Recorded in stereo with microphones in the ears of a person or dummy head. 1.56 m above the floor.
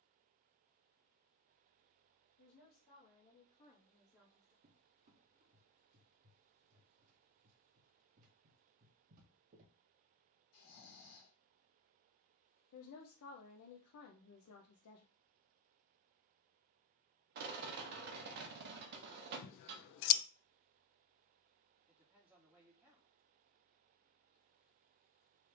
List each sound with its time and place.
2.4 s a woman speaking: 70° left (ahead or behind), 1.3 m; by 4.5 s 25° right (ahead or behind), 0.9 m
4.6 s a cupboard door: 45° right (ahead or behind), 0.7 m
10.5 s snoring: 65° left (ahead or behind), 1.8 m
12.7 s a woman speaking: 70° left (ahead or behind), 0.6 m
17.4 s a rattle: 60° right (ahead or behind), 0.7 m
19.4 s scissors: 60° left (ahead or behind), 0.5 m
21.9 s a woman speaking: 10° right (ahead or behind), 0.8 m